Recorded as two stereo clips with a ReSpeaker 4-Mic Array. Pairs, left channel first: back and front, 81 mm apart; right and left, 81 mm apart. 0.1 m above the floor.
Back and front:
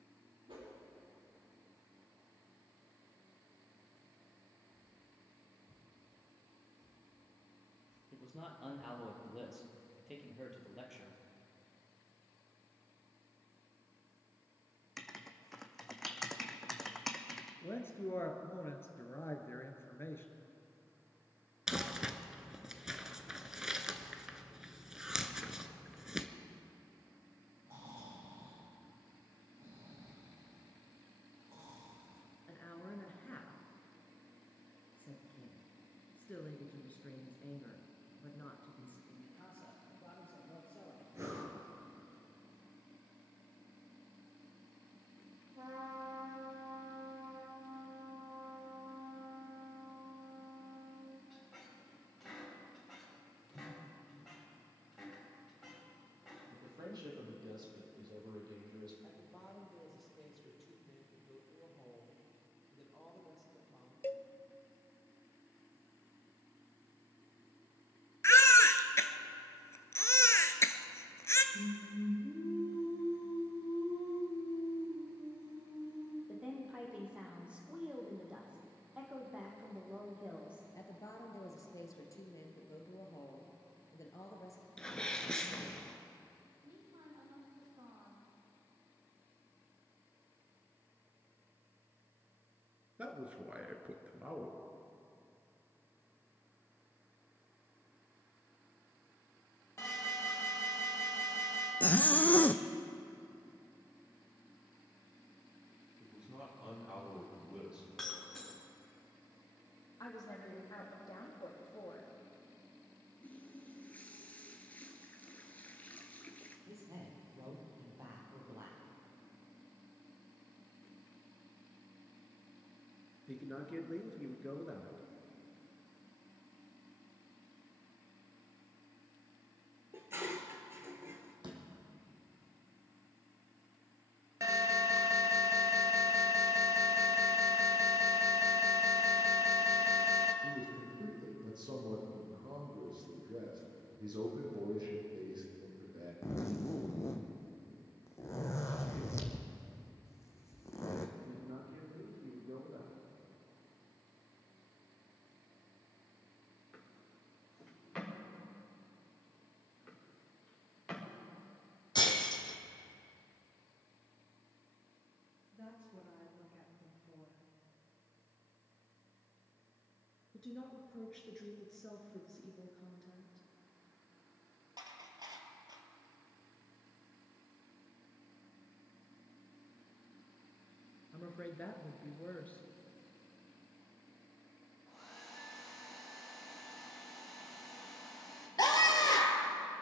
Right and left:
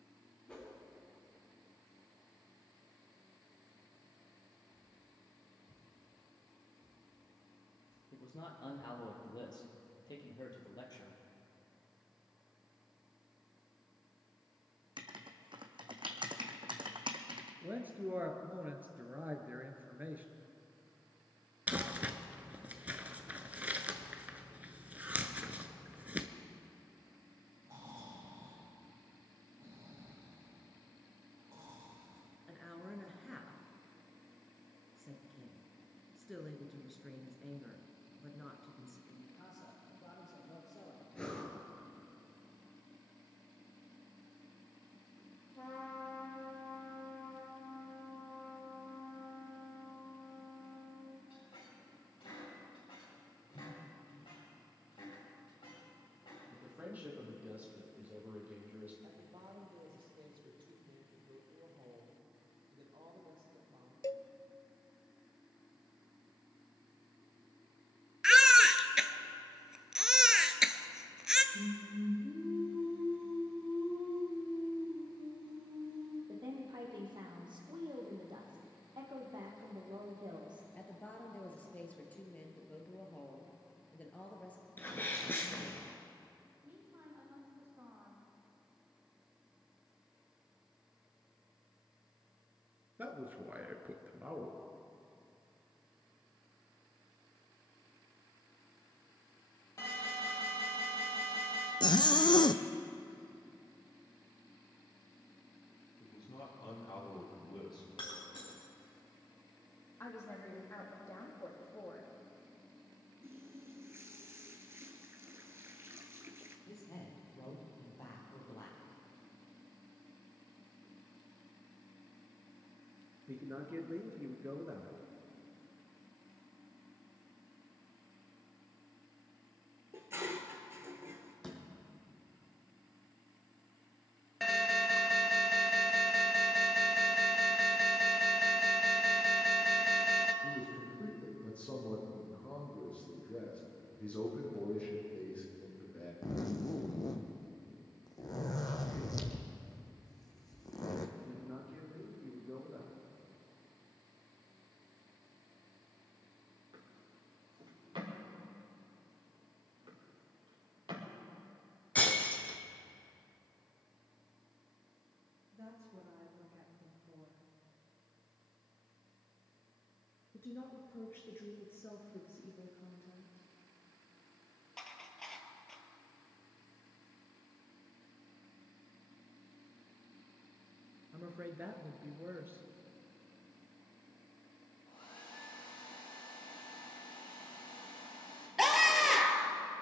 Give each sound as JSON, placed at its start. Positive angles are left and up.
{"t": 0.5, "sound": "a whoosh", "azimuth_deg": -10, "distance_m": 6.5}
{"t": 4.7, "sound": "a whoosh", "azimuth_deg": -80, "distance_m": 5.5}
{"t": 8.1, "sound": "a man speaking", "azimuth_deg": -90, "distance_m": 2.5}
{"t": 15.0, "sound": "writing", "azimuth_deg": 95, "distance_m": 1.1}
{"t": 17.6, "sound": "a man speaking", "azimuth_deg": 145, "distance_m": 1.4}
{"t": 21.7, "sound": "crumpling", "azimuth_deg": 70, "distance_m": 0.8}
{"t": 27.6, "sound": "snoring", "azimuth_deg": 40, "distance_m": 5.5}
{"t": 32.5, "sound": "a woman speaking", "azimuth_deg": 180, "distance_m": 1.3}
{"t": 39.1, "sound": "a man speaking", "azimuth_deg": -115, "distance_m": 2.5}
{"t": 41.1, "sound": "breathing", "azimuth_deg": -20, "distance_m": 2.0}
{"t": 45.5, "sound": "a trumpet", "azimuth_deg": -30, "distance_m": 2.0}
{"t": 51.3, "sound": "a squeak", "azimuth_deg": -95, "distance_m": 7.5}
{"t": 56.5, "sound": "a man speaking", "azimuth_deg": 20, "distance_m": 4.5}
{"t": 59.0, "sound": "a woman speaking", "azimuth_deg": 90, "distance_m": 3.5}
{"t": 64.0, "sound": "a cowbell", "azimuth_deg": -125, "distance_m": 0.5}
{"t": 68.2, "sound": "a baby crying", "azimuth_deg": 170, "distance_m": 0.7}
{"t": 71.5, "sound": "singing", "azimuth_deg": -25, "distance_m": 7.0}
{"t": 76.3, "sound": "a woman speaking", "azimuth_deg": 75, "distance_m": 3.5}
{"t": 80.8, "sound": "a woman speaking", "azimuth_deg": -155, "distance_m": 2.0}
{"t": 84.8, "sound": "a sneeze", "azimuth_deg": -115, "distance_m": 1.2}
{"t": 86.6, "sound": "a woman speaking", "azimuth_deg": 30, "distance_m": 5.5}
{"t": 93.0, "sound": "a man speaking", "azimuth_deg": 50, "distance_m": 1.7}
{"t": 99.8, "sound": "an alarm", "azimuth_deg": -130, "distance_m": 5.0}
{"t": 101.8, "sound": "a zipper", "azimuth_deg": -110, "distance_m": 0.7}
{"t": 106.0, "sound": "a man speaking", "azimuth_deg": -80, "distance_m": 4.5}
{"t": 107.9, "sound": "breaking glass", "azimuth_deg": -95, "distance_m": 5.0}
{"t": 110.0, "sound": "a woman speaking", "azimuth_deg": -145, "distance_m": 4.0}
{"t": 113.2, "sound": "a running tap", "azimuth_deg": 120, "distance_m": 1.2}
{"t": 116.7, "sound": "a man speaking", "azimuth_deg": -50, "distance_m": 3.5}
{"t": 123.3, "sound": "a man speaking", "azimuth_deg": 85, "distance_m": 1.7}
{"t": 129.9, "sound": "dishes clattering", "azimuth_deg": 45, "distance_m": 1.3}
{"t": 131.4, "sound": "a door slam", "azimuth_deg": -10, "distance_m": 3.0}
{"t": 134.4, "sound": "an alarm", "azimuth_deg": 0, "distance_m": 1.2}
{"t": 140.4, "sound": "a man speaking", "azimuth_deg": -15, "distance_m": 4.5}
{"t": 146.2, "sound": "a zipper", "azimuth_deg": -130, "distance_m": 1.5}
{"t": 151.2, "sound": "a man speaking", "azimuth_deg": 10, "distance_m": 4.5}
{"t": 156.7, "sound": "a drawer", "azimuth_deg": 100, "distance_m": 4.0}
{"t": 161.9, "sound": "breaking glass", "azimuth_deg": -160, "distance_m": 1.2}
{"t": 165.5, "sound": "a woman speaking", "azimuth_deg": 65, "distance_m": 2.5}
{"t": 170.3, "sound": "a woman speaking", "azimuth_deg": -105, "distance_m": 1.5}
{"t": 174.8, "sound": "dishes clattering", "azimuth_deg": -5, "distance_m": 1.4}
{"t": 181.1, "sound": "a woman speaking", "azimuth_deg": 125, "distance_m": 1.2}
{"t": 184.9, "sound": "a hair dryer", "azimuth_deg": -90, "distance_m": 4.0}
{"t": 188.6, "sound": "a scream", "azimuth_deg": 175, "distance_m": 1.8}